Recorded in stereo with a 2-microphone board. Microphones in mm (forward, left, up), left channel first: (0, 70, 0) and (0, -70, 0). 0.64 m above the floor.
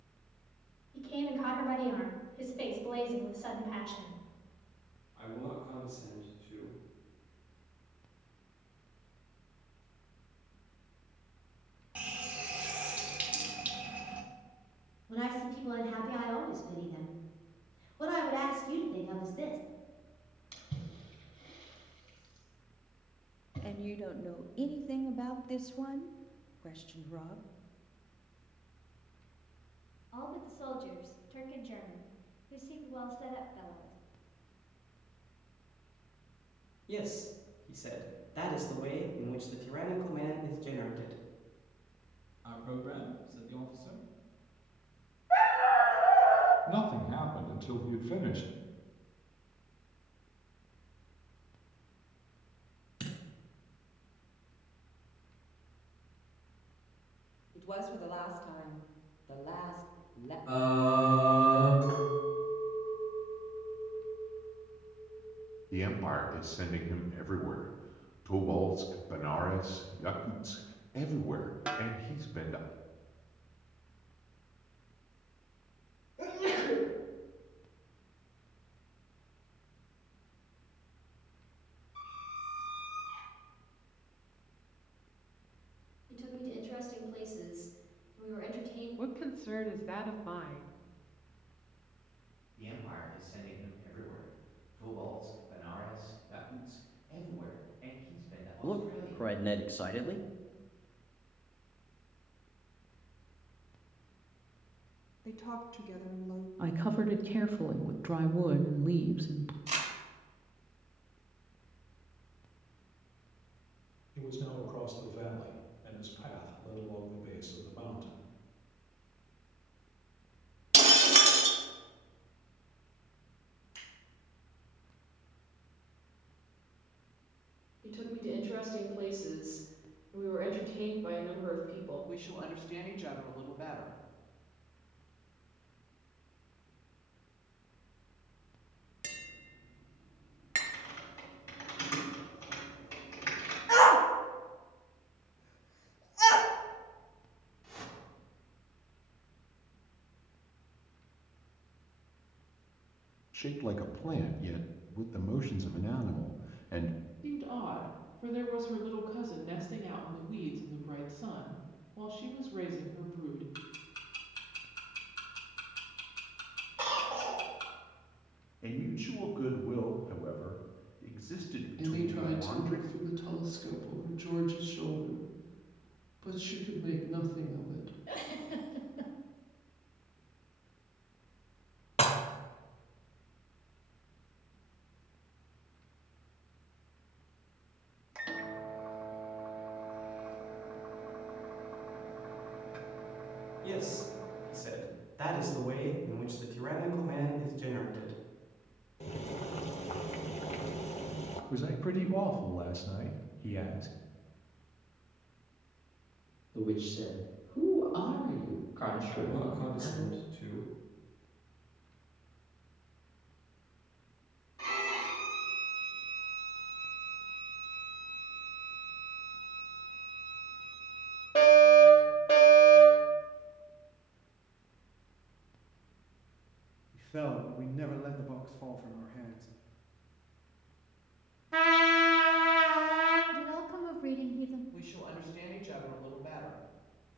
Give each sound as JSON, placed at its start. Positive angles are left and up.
{"t": 0.9, "sound": "a woman speaking", "side_deg": 5, "distance_m": 3.0}
{"t": 5.2, "sound": "a man speaking", "side_deg": 30, "distance_m": 3.5}
{"t": 11.9, "sound": "a running tap", "side_deg": -10, "distance_m": 0.9}
{"t": 15.1, "sound": "a woman speaking", "side_deg": 30, "distance_m": 3.0}
{"t": 20.5, "sound": "a splash", "side_deg": 40, "distance_m": 2.5}
{"t": 23.6, "sound": "a woman speaking", "side_deg": 5, "distance_m": 0.5}
{"t": 30.1, "sound": "a woman speaking", "side_deg": 45, "distance_m": 1.1}
{"t": 36.9, "sound": "a man speaking", "side_deg": 45, "distance_m": 1.5}
{"t": 42.4, "sound": "a man speaking", "side_deg": -15, "distance_m": 2.5}
{"t": 45.3, "sound": "a dog barking", "side_deg": 20, "distance_m": 0.9}
{"t": 46.7, "sound": "a man speaking", "side_deg": 35, "distance_m": 1.1}
{"t": 53.0, "sound": "a dropped coin", "side_deg": 35, "distance_m": 1.2}
{"t": 57.5, "sound": "a woman speaking", "side_deg": 50, "distance_m": 1.0}
{"t": 60.5, "sound": "singing", "side_deg": 20, "distance_m": 3.5}
{"t": 61.8, "sound": "a clink", "side_deg": 15, "distance_m": 2.5}
{"t": 65.7, "sound": "a man speaking", "side_deg": 20, "distance_m": 0.7}
{"t": 71.7, "sound": "a snare drum", "side_deg": -10, "distance_m": 0.6}
{"t": 76.2, "sound": "a sneeze", "side_deg": 60, "distance_m": 1.9}
{"t": 82.0, "sound": "a squeak", "side_deg": 45, "distance_m": 2.5}
{"t": 86.1, "sound": "a woman speaking", "side_deg": 5, "distance_m": 3.5}
{"t": 89.0, "sound": "a woman speaking", "side_deg": 5, "distance_m": 0.5}
{"t": 92.6, "sound": "a man speaking", "side_deg": 10, "distance_m": 3.0}
{"t": 98.6, "sound": "a man speaking", "side_deg": 15, "distance_m": 0.5}
{"t": 105.2, "sound": "a woman speaking", "side_deg": 25, "distance_m": 0.8}
{"t": 106.6, "sound": "a woman speaking", "side_deg": -15, "distance_m": 0.6}
{"t": 109.7, "sound": "crumpling", "side_deg": -55, "distance_m": 1.3}
{"t": 114.2, "sound": "a man speaking", "side_deg": 25, "distance_m": 2.0}
{"t": 120.7, "sound": "breaking glass", "side_deg": -55, "distance_m": 1.0}
{"t": 123.8, "sound": "scissors", "side_deg": 20, "distance_m": 3.5}
{"t": 127.8, "sound": "a woman speaking", "side_deg": -15, "distance_m": 2.0}
{"t": 132.1, "sound": "a woman speaking", "side_deg": 10, "distance_m": 1.5}
{"t": 139.0, "sound": "tapping", "side_deg": -65, "distance_m": 1.1}
{"t": 140.7, "sound": "typing on a keyboard", "side_deg": 20, "distance_m": 2.0}
{"t": 143.7, "sound": "a shout", "side_deg": 25, "distance_m": 0.8}
{"t": 147.6, "sound": "a whoosh", "side_deg": 5, "distance_m": 1.3}
{"t": 153.3, "sound": "a man speaking", "side_deg": 20, "distance_m": 0.6}
{"t": 157.2, "sound": "a woman speaking", "side_deg": -40, "distance_m": 1.1}
{"t": 163.6, "sound": "ticking", "side_deg": 30, "distance_m": 1.3}
{"t": 166.8, "sound": "a cough", "side_deg": -15, "distance_m": 2.0}
{"t": 168.6, "sound": "a man speaking", "side_deg": 15, "distance_m": 1.0}
{"t": 171.8, "sound": "a woman speaking", "side_deg": -30, "distance_m": 1.9}
{"t": 178.1, "sound": "a giggle", "side_deg": 85, "distance_m": 0.9}
{"t": 182.0, "sound": "dishes clattering", "side_deg": 50, "distance_m": 0.6}
{"t": 188.2, "sound": "a microwave", "side_deg": -10, "distance_m": 0.6}
{"t": 193.6, "sound": "a man speaking", "side_deg": -15, "distance_m": 2.5}
{"t": 199.0, "sound": "boiling", "side_deg": 55, "distance_m": 0.6}
{"t": 201.5, "sound": "a man speaking", "side_deg": 20, "distance_m": 0.8}
{"t": 206.5, "sound": "a man speaking", "side_deg": 25, "distance_m": 3.5}
{"t": 209.1, "sound": "a man speaking", "side_deg": 40, "distance_m": 2.5}
{"t": 214.6, "sound": "a violin", "side_deg": 30, "distance_m": 2.5}
{"t": 221.3, "sound": "a fire alarm", "side_deg": 45, "distance_m": 2.0}
{"t": 226.9, "sound": "a man speaking", "side_deg": 0, "distance_m": 0.6}
{"t": 231.5, "sound": "a trumpet", "side_deg": -5, "distance_m": 1.3}
{"t": 233.3, "sound": "a woman speaking", "side_deg": 20, "distance_m": 0.7}
{"t": 234.7, "sound": "a woman speaking", "side_deg": 70, "distance_m": 2.0}